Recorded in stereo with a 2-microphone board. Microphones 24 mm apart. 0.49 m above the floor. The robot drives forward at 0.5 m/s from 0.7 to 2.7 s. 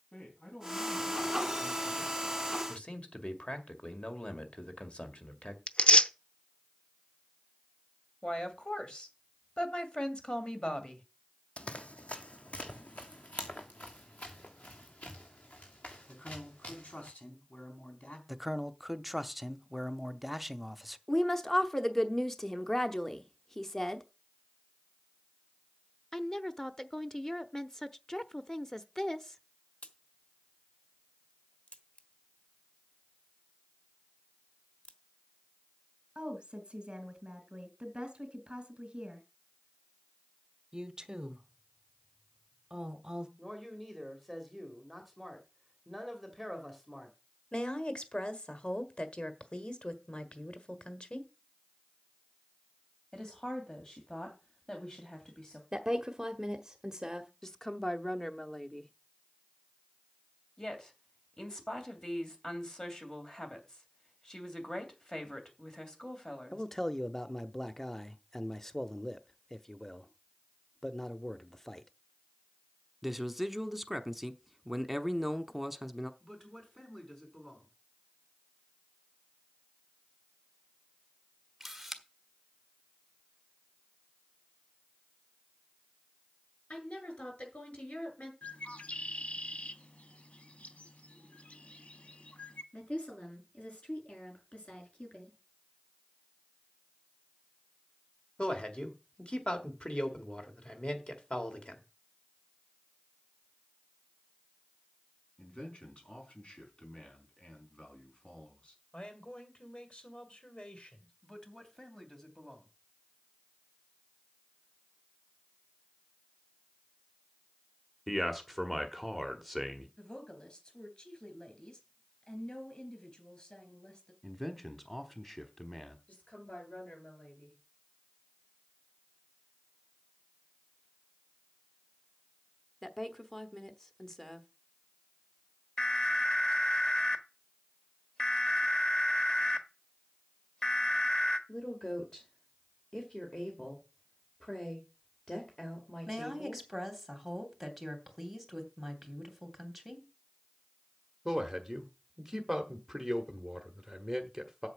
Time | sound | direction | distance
0.1 | a man speaking | 55° left (ahead or behind) | 3 m
2.7 | a man speaking | 50° left (ahead or behind) | 1.9 m
5.7 | tearing paper | 45° left (ahead or behind) | 0.6 m
8.2 | a woman speaking | 40° left (ahead or behind) | 1.9 m
11.6 | running footsteps | 60° left (ahead or behind) | 1.0 m
16.1 | a man speaking | 75° left (ahead or behind) | 4 m
18.3 | a man speaking | 5° right (ahead or behind) | 0.7 m
21.1 | a woman speaking | 15° left (ahead or behind) | 0.8 m
26.1 | a woman speaking | 15° left (ahead or behind) | 0.7 m
29.8 | a crack | 65° left (ahead or behind) | 1.2 m
36.1 | a woman speaking | 40° right (ahead or behind) | 2.5 m
40.7 | a woman speaking | 30° right (ahead or behind) | 1.0 m
43.4 | a man speaking | centre (ahead or behind) | 2 m
47.5 | a woman speaking | 45° left (ahead or behind) | 1.4 m
53.1 | a woman speaking | 30° left (ahead or behind) | 2 m
55.7 | a woman speaking | 25° right (ahead or behind) | 0.9 m
57.4 | a woman speaking | 20° left (ahead or behind) | 0.8 m
60.6 | a woman speaking | 25° left (ahead or behind) | 3 m
66.5 | a man speaking | 10° left (ahead or behind) | 0.7 m
73.0 | a man speaking | 5° right (ahead or behind) | 0.9 m
76.2 | a man speaking | 20° left (ahead or behind) | 6 m
81.6 | a camera shutter | 10° right (ahead or behind) | 1.3 m
86.7 | a woman speaking | 80° left | 6.5 m
88.4 | a bird | 65° left (ahead or behind) | 0.8 m
92.7 | a woman speaking | 65° left (ahead or behind) | 6.5 m
98.4 | a man speaking | 45° left (ahead or behind) | 2 m
105.4 | a man speaking | 50° left (ahead or behind) | 4.5 m
108.9 | a man speaking | 55° left (ahead or behind) | 2.5 m
111.2 | a man speaking | 25° left (ahead or behind) | 3 m
118.1 | a man speaking | centre (ahead or behind) | 1.2 m
120.0 | a woman speaking | 40° left (ahead or behind) | 3.5 m
124.2 | a man speaking | 10° left (ahead or behind) | 1.0 m
126.1 | a woman speaking | 80° left | 8 m
132.8 | a woman speaking | 10° left (ahead or behind) | 1.0 m
135.8 | an alarm | 35° left (ahead or behind) | 1.1 m
141.5 | a woman speaking | 30° left (ahead or behind) | 2 m
146.1 | a woman speaking | centre (ahead or behind) | 3 m
151.2 | a man speaking | 10° right (ahead or behind) | 1.2 m